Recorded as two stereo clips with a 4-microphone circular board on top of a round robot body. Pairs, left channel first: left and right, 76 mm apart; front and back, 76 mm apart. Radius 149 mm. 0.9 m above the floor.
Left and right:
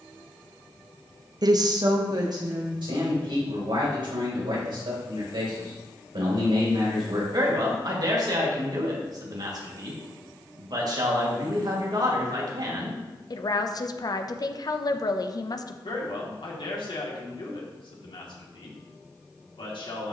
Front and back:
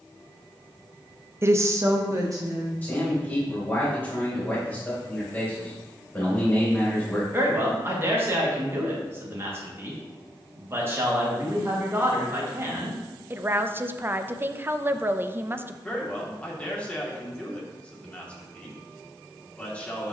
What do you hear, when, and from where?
1.4 s a woman speaking: 120° right, 0.6 m; by 2.7 s 130° right, 2.5 m
2.8 s a man speaking: 70° right, 3.5 m
7.3 s a man speaking: 120° right, 2.5 m
13.3 s a woman speaking: 120° left, 0.8 m
15.8 s a man speaking: 75° left, 2.5 m